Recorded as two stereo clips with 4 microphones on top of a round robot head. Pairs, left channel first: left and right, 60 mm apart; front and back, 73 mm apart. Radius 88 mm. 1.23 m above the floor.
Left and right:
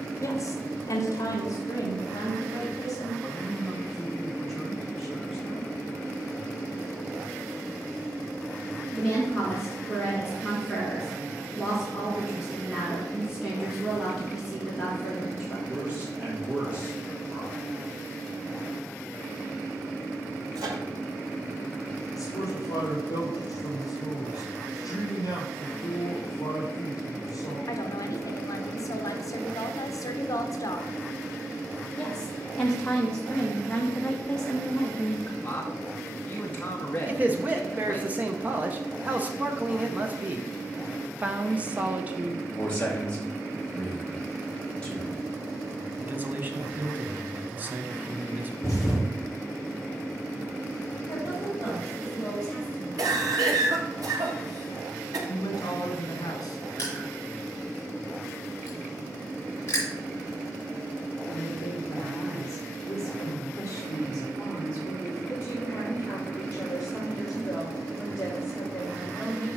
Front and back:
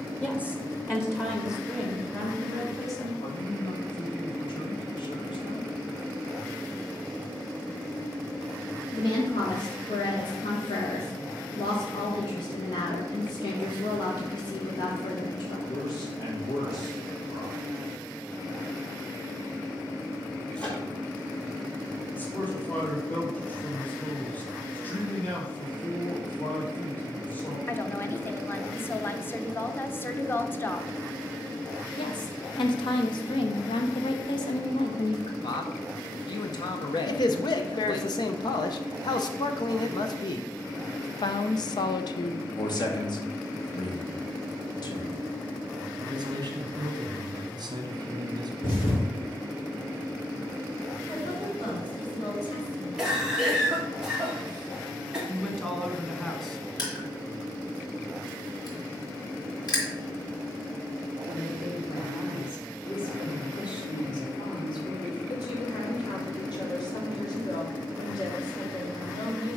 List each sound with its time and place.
0.2 s a woman speaking: 65° left, 1.1 m; by 3.1 s 45° left, 3.5 m
3.2 s a man speaking: straight ahead, 1.6 m
8.9 s a woman speaking: 10° right, 1.8 m
15.7 s a man speaking: 25° right, 1.5 m
20.6 s a microwave: 80° right, 1.6 m
22.1 s a man speaking: 65° left, 3.5 m
27.7 s a woman speaking: 60° left, 0.9 m
32.0 s a woman speaking: 10° left, 1.2 m
35.4 s a man speaking: 20° left, 0.8 m
37.0 s a man speaking: 25° right, 0.8 m
41.0 s a woman speaking: 25° right, 0.6 m
42.6 s a man speaking: 15° left, 1.8 m
46.0 s a man speaking: 150° right, 1.2 m
48.6 s a thud: 5° left, 3.5 m
51.1 s a woman speaking: 15° left, 4.5 m
53.0 s a cough: 95° right, 1.7 m
55.3 s a man speaking: 75° left, 1.4 m
56.8 s crushing: 30° left, 4 m
61.3 s a woman speaking: 20° left, 4.5 m
65.3 s a woman speaking: 30° left, 3.5 m